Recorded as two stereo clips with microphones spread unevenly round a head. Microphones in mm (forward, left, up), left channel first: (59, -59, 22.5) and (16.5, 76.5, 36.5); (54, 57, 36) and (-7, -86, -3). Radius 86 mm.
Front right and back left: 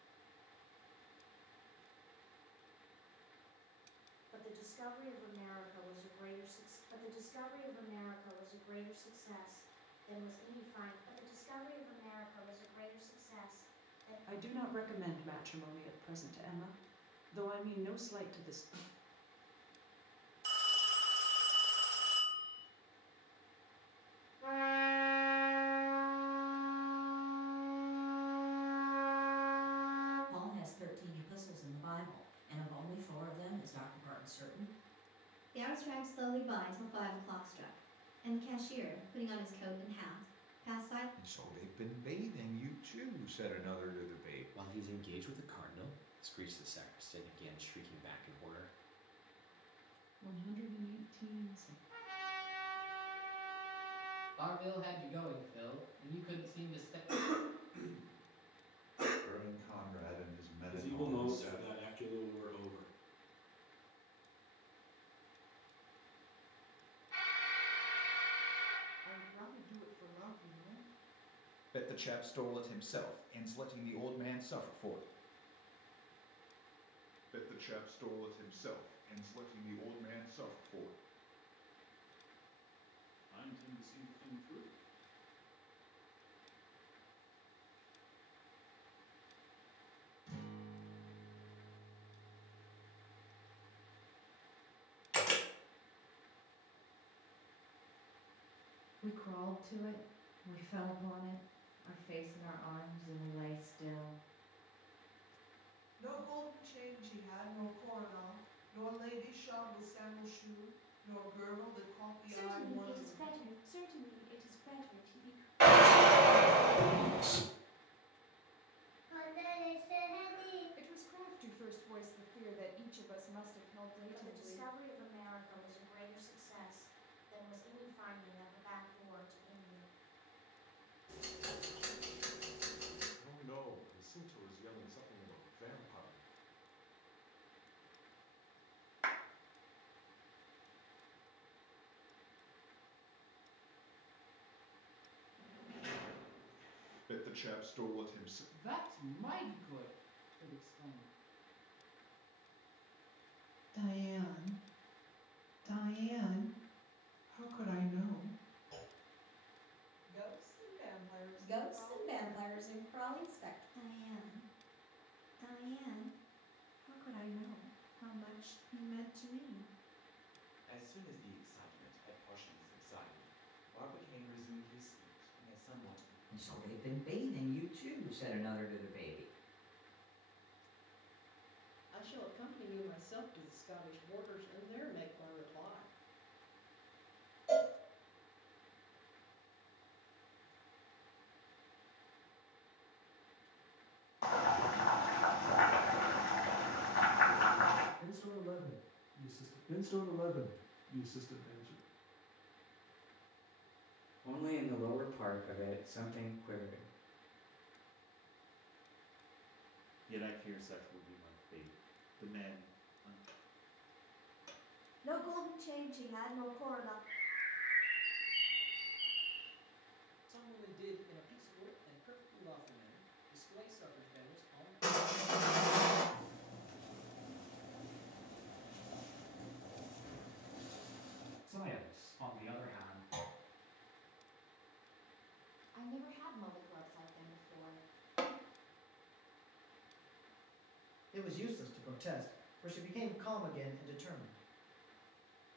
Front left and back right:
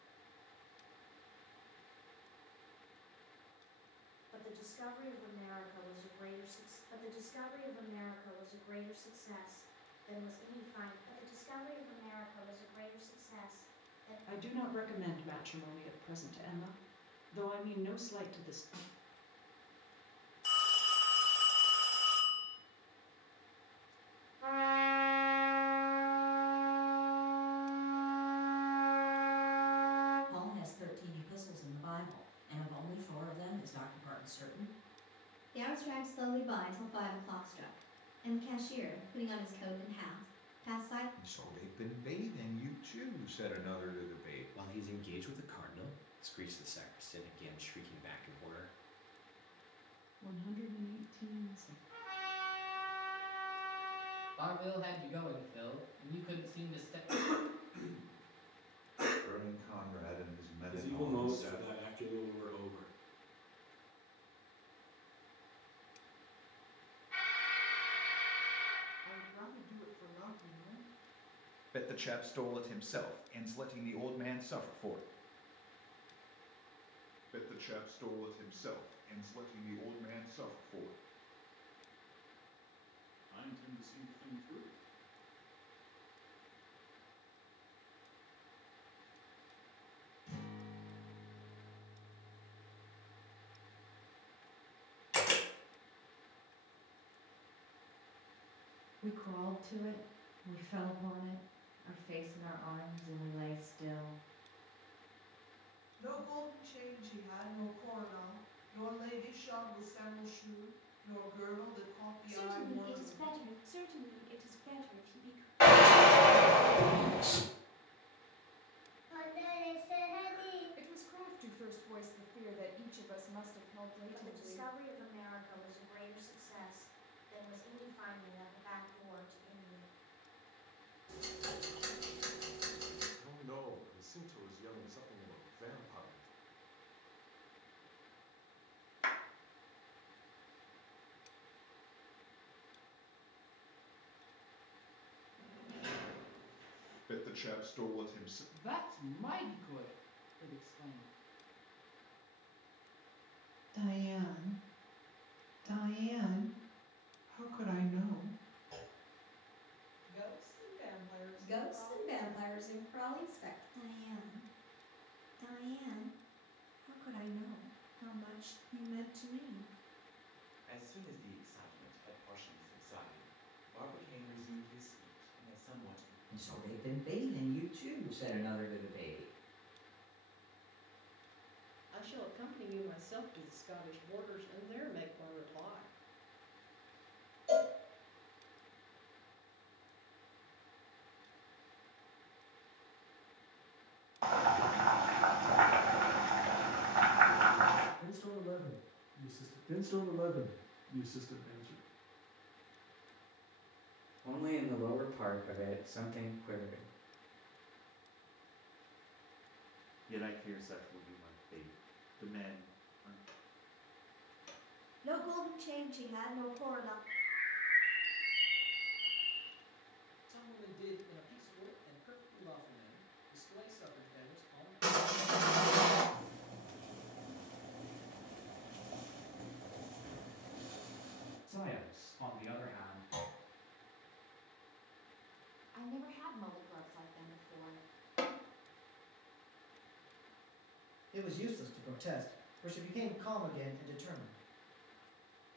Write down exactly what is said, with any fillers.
But the discovery of America was a greater success. But the discovery of America was a greater success than was any fine. But the discovery of America was a greater success than. I do not recommend matrimony at present, Emma, though I mean no slight to this. Paul has thirteen epistles in the Bible, and of only four of them is Doctor Barton certain. The hours dragged slowly by till five o'clock struck, and the cashier, putting on his coat and hat, passed silently. So they've been bathing, you too, said another to the baby. While he's engaged with the cardinal, screeched the sacristan again, shrieking back in horror. one hundred eighteen seconds. Aunt Will had you going, Phil, and you couldn't seem to step. Burning Conrad and his men. His evil moments for that afternoon were over. I would rather do it for love, you know. Bet the chap stole it himself, and's letting the old man suffer for it. Bet the chap stole it himself, and's letting the old man suffer for it. I intend to see the thing through. We crawled to it, we fell upon it, our face in our arms, and we lay still. No golden chain she had, nor coronal, nor lady shod with sandal shoe, nor girdle that caught the eye. Certainly it is better, certainly it is better to be. It was Kraft who first voiced the fear that each of us must have held latently. But the discovery of America was a greater success than was any finding of the back door to India. Oh no, Jacinto was yelling something about vampires. Bet the chap stole it himself. That's mighty good, it exclaimed. Diane, Diane, how could I know? Ghosts and vampires. Ghosts and vampires and crawling specters. Diane, Diane, how could I know how much you meant to me? As soon as the excitement had partially subsided, Barbicane resumed his speech in a somewhat. And so they've been bathing, you too, said another to the baby. I shall accompany you myself to the Scottish borders, and there make my reply. Pinstone eleven, the assistant. Pinstone eleven, the assistant answered. Only in the lower part of it something quivered. Yet I fear such will be my fate. The men are. No golden chain she had, nor coronal. Some women did, in a peaceable and perfectly lawful manner, display suffrage banners on. Science, on the other hand. I never had mobile gloves like them before. It was useless to protest, for she became calm again and determined.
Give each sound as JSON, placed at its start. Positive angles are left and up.
{"t": 4.3, "sound": "a woman speaking", "azimuth_deg": 65, "distance_m": 1.1}
{"t": 6.9, "sound": "a woman speaking", "azimuth_deg": 100, "distance_m": 1.4}
{"t": 11.1, "sound": "a woman speaking", "azimuth_deg": 110, "distance_m": 1.5}
{"t": 14.3, "sound": "a woman speaking", "azimuth_deg": 55, "distance_m": 0.7}
{"t": 18.7, "sound": "a snare drum", "azimuth_deg": 125, "distance_m": 0.7}
{"t": 20.4, "sound": "a phone ringing", "azimuth_deg": 100, "distance_m": 1.5}
{"t": 24.4, "sound": "a trumpet", "azimuth_deg": -150, "distance_m": 0.9}
{"t": 30.3, "sound": "a woman speaking", "azimuth_deg": 105, "distance_m": 1.7}
{"t": 35.5, "sound": "a woman speaking", "azimuth_deg": 135, "distance_m": 1.1}
{"t": 41.2, "sound": "a man speaking", "azimuth_deg": 100, "distance_m": 0.5}
{"t": 44.5, "sound": "a man speaking", "azimuth_deg": 70, "distance_m": 0.5}
{"t": 50.2, "sound": "a woman speaking", "azimuth_deg": 150, "distance_m": 0.7}
{"t": 51.9, "sound": "a trumpet", "azimuth_deg": 165, "distance_m": 1.0}
{"t": 54.4, "sound": "a man speaking", "azimuth_deg": 175, "distance_m": 1.2}
{"t": 57.1, "sound": "a cough", "azimuth_deg": 170, "distance_m": 1.3}
{"t": 59.2, "sound": "a man speaking", "azimuth_deg": 115, "distance_m": 1.1}
{"t": 60.7, "sound": "a man speaking", "azimuth_deg": -70, "distance_m": 1.0}
{"t": 67.1, "sound": "an alarm", "azimuth_deg": -25, "distance_m": 0.9}
{"t": 69.0, "sound": "a woman speaking", "azimuth_deg": 90, "distance_m": 0.6}
{"t": 71.7, "sound": "a man speaking", "azimuth_deg": -20, "distance_m": 0.6}
{"t": 77.3, "sound": "a man speaking", "azimuth_deg": -175, "distance_m": 0.6}
{"t": 83.3, "sound": "a man speaking", "azimuth_deg": -110, "distance_m": 1.0}
{"t": 90.3, "sound": "a guitar", "azimuth_deg": 125, "distance_m": 1.2}
{"t": 95.1, "sound": "a camera shutter", "azimuth_deg": 15, "distance_m": 0.8}
{"t": 99.0, "sound": "a woman speaking", "azimuth_deg": -120, "distance_m": 0.9}
{"t": 106.0, "sound": "a woman speaking", "azimuth_deg": 105, "distance_m": 1.7}
{"t": 112.3, "sound": "a woman speaking", "azimuth_deg": 105, "distance_m": 1.7}
{"t": 113.7, "sound": "a woman speaking", "azimuth_deg": -125, "distance_m": 0.7}
{"t": 115.6, "sound": "a drill", "azimuth_deg": 105, "distance_m": 1.5}
{"t": 119.1, "sound": "singing", "azimuth_deg": 140, "distance_m": 1.2}
{"t": 120.8, "sound": "a woman speaking", "azimuth_deg": -170, "distance_m": 0.5}
{"t": 124.1, "sound": "a woman speaking", "azimuth_deg": 175, "distance_m": 1.1}
{"t": 131.1, "sound": "ticking", "azimuth_deg": -170, "distance_m": 0.8}
{"t": 133.2, "sound": "a man speaking", "azimuth_deg": -90, "distance_m": 0.6}
{"t": 139.0, "sound": "a clap", "azimuth_deg": 30, "distance_m": 0.8}
{"t": 145.4, "sound": "a sliding door", "azimuth_deg": -165, "distance_m": 0.8}
{"t": 147.1, "sound": "a man speaking", "azimuth_deg": 135, "distance_m": 0.6}
{"t": 148.5, "sound": "a woman speaking", "azimuth_deg": 130, "distance_m": 0.8}
{"t": 153.7, "sound": "a woman speaking", "azimuth_deg": -110, "distance_m": 0.9}
{"t": 158.7, "sound": "a clunk", "azimuth_deg": -25, "distance_m": 0.6}
{"t": 160.1, "sound": "a woman speaking", "azimuth_deg": 100, "distance_m": 1.5}
{"t": 161.4, "sound": "a woman speaking", "azimuth_deg": 65, "distance_m": 1.0}
{"t": 163.7, "sound": "a woman speaking", "azimuth_deg": -150, "distance_m": 0.5}
{"t": 170.7, "sound": "a man speaking", "azimuth_deg": -90, "distance_m": 0.9}
{"t": 176.3, "sound": "a man speaking", "azimuth_deg": -165, "distance_m": 1.3}
{"t": 181.9, "sound": "a woman speaking", "azimuth_deg": -110, "distance_m": 0.6}
{"t": 187.5, "sound": "a cowbell", "azimuth_deg": -175, "distance_m": 0.9}
{"t": 194.2, "sound": "boiling", "azimuth_deg": -70, "distance_m": 0.8}
{"t": 198.0, "sound": "a man speaking", "azimuth_deg": 100, "distance_m": 1.7}
{"t": 199.7, "sound": "a man speaking", "azimuth_deg": -155, "distance_m": 1.1}
{"t": 204.2, "sound": "a man speaking", "azimuth_deg": -105, "distance_m": 0.9}
{"t": 210.1, "sound": "a man speaking", "azimuth_deg": 155, "distance_m": 0.6}
{"t": 213.3, "sound": "a clunk", "azimuth_deg": 50, "distance_m": 0.9}
{"t": 215.0, "sound": "a woman speaking", "azimuth_deg": -140, "distance_m": 0.6}
{"t": 217.1, "sound": "a bird", "azimuth_deg": 150, "distance_m": 1.1}
{"t": 220.3, "sound": "a man speaking", "azimuth_deg": 80, "distance_m": 0.8}
{"t": 224.8, "sound": "sawing", "azimuth_deg": -145, "distance_m": 0.7}
{"t": 226.1, "sound": "boiling", "azimuth_deg": -90, "distance_m": 0.9}
{"t": 231.5, "sound": "a man speaking", "azimuth_deg": 105, "distance_m": 1.8}
{"t": 233.1, "sound": "a clunk", "azimuth_deg": 70, "distance_m": 1.0}
{"t": 235.7, "sound": "a woman speaking", "azimuth_deg": 175, "distance_m": 0.6}
{"t": 238.2, "sound": "tapping", "azimuth_deg": 20, "distance_m": 0.7}
{"t": 241.1, "sound": "a man speaking", "azimuth_deg": -165, "distance_m": 1.0}